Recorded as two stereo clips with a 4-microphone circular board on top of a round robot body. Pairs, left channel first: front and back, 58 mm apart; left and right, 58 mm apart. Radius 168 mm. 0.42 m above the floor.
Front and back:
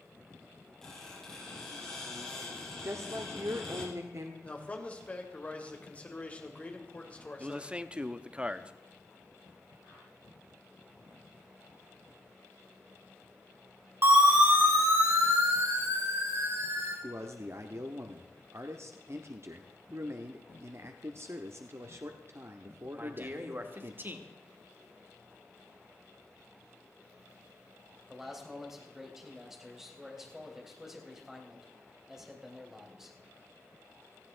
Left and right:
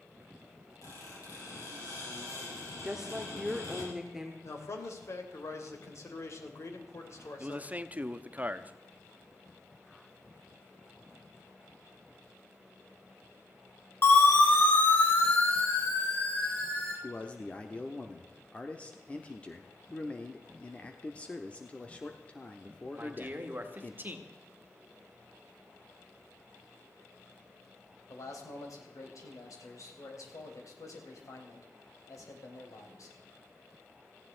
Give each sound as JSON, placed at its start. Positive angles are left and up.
{"t": 0.8, "sound": "a squeak", "azimuth_deg": 80, "distance_m": 8.0}
{"t": 2.8, "sound": "a woman speaking", "azimuth_deg": -170, "distance_m": 1.8}
{"t": 4.4, "sound": "a man speaking", "azimuth_deg": 65, "distance_m": 3.0}
{"t": 7.4, "sound": "a man speaking", "azimuth_deg": -125, "distance_m": 0.9}
{"t": 14.0, "sound": "a siren", "azimuth_deg": 135, "distance_m": 4.0}
{"t": 17.0, "sound": "a man speaking", "azimuth_deg": 155, "distance_m": 1.3}
{"t": 22.9, "sound": "a man speaking", "azimuth_deg": -140, "distance_m": 2.0}
{"t": 28.1, "sound": "a man speaking", "azimuth_deg": 95, "distance_m": 3.5}